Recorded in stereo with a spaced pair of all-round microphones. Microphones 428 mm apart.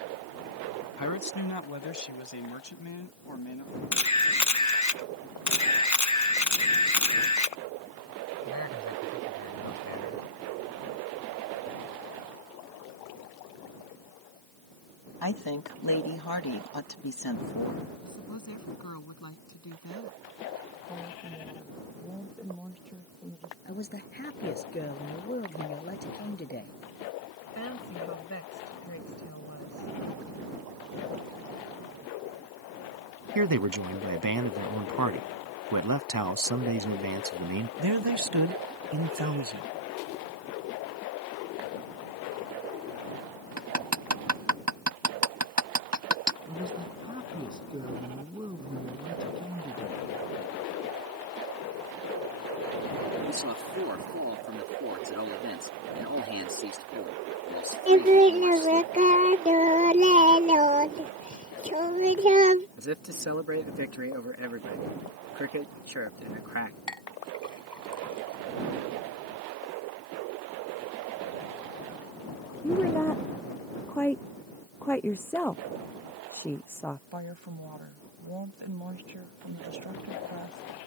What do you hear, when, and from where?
1.0 s a man speaking: 45° left (ahead or behind); by 3.8 s 80° left
3.9 s a camera shutter: 40° left (ahead or behind)
8.4 s a man speaking: 50° right (ahead or behind)
15.2 s a woman speaking: 60° left (ahead or behind)
18.0 s a woman speaking: 50° left (ahead or behind)
20.9 s a woman speaking: centre (ahead or behind)
23.6 s a man speaking: 20° left (ahead or behind)
27.6 s a woman speaking: 35° left (ahead or behind)
33.4 s a man speaking: 50° right (ahead or behind)
37.8 s a man speaking: 65° right (ahead or behind)
43.6 s hammering: 40° right (ahead or behind)
46.5 s a man speaking: 10° right (ahead or behind)
53.3 s a man speaking: 35° right (ahead or behind)
57.9 s singing: 15° right (ahead or behind)
62.8 s a man speaking: 35° right (ahead or behind)
66.9 s a clink: 70° left (ahead or behind)
72.6 s a woman speaking: 5° left (ahead or behind)
77.1 s a woman speaking: 85° right